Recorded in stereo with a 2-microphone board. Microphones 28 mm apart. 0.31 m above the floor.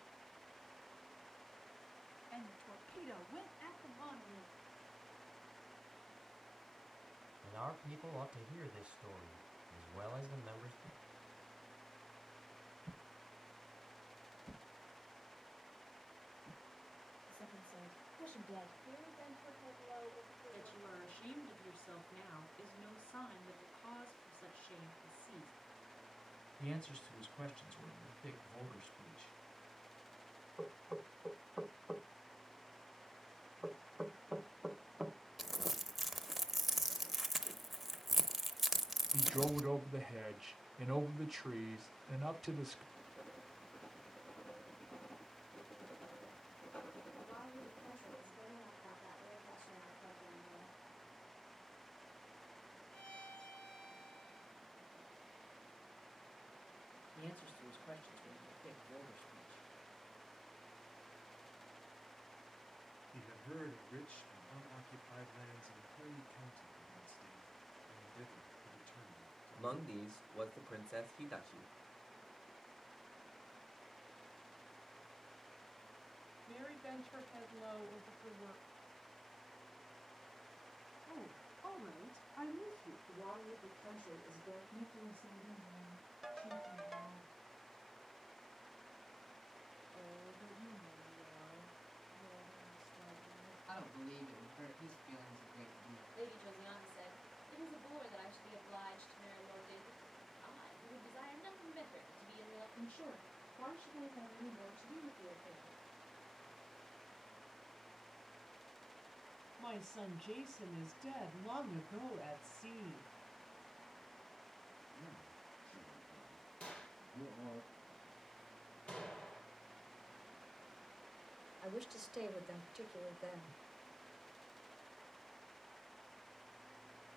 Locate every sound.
2.3 s a woman speaking: 50° left (ahead or behind), 1.5 m; by 4.5 s 40° left (ahead or behind), 2.5 m
7.4 s a man speaking: 30° right (ahead or behind), 1.2 m
10.8 s a whoosh: 5° left (ahead or behind), 0.5 m
17.3 s a woman speaking: 60° left (ahead or behind), 7 m
18.8 s a woman speaking: 60° left (ahead or behind), 6.5 m
20.5 s a woman speaking: 65° left (ahead or behind), 2.5 m
26.6 s a man speaking: 35° left (ahead or behind), 2.5 m
30.6 s knocking: 10° right (ahead or behind), 0.6 m
35.4 s crumpling: 5° right (ahead or behind), 0.7 m
39.1 s a man speaking: 5° right (ahead or behind), 1.2 m
42.9 s writing: 60° left (ahead or behind), 1.7 m
47.2 s a woman speaking: 70° left (ahead or behind), 3.5 m
52.9 s a violin: 40° left (ahead or behind), 3.5 m
57.1 s a man speaking: 75° left (ahead or behind), 3.5 m
63.1 s a man speaking: 55° left (ahead or behind), 1.9 m
69.5 s a man speaking: 25° left (ahead or behind), 1.4 m
76.5 s a woman speaking: 5° left (ahead or behind), 1.1 m
81.1 s a woman speaking: 55° left (ahead or behind), 2.5 m
83.1 s a woman speaking: 70° left (ahead or behind), 4 m
84.7 s a woman speaking: 70° left (ahead or behind), 5 m
86.2 s a ringtone: centre (ahead or behind), 0.8 m
89.9 s a woman speaking: 10° right (ahead or behind), 1.0 m
93.7 s a man speaking: 35° left (ahead or behind), 3.5 m
96.2 s a woman speaking: 60° left (ahead or behind), 4.5 m
102.8 s a woman speaking: 70° left (ahead or behind), 6 m
109.6 s a woman speaking: 20° left (ahead or behind), 2.5 m
114.9 s a man speaking: 40° left (ahead or behind), 4 m
116.6 s a gunshot: 55° left (ahead or behind), 3.5 m
121.6 s a woman speaking: 5° right (ahead or behind), 1.4 m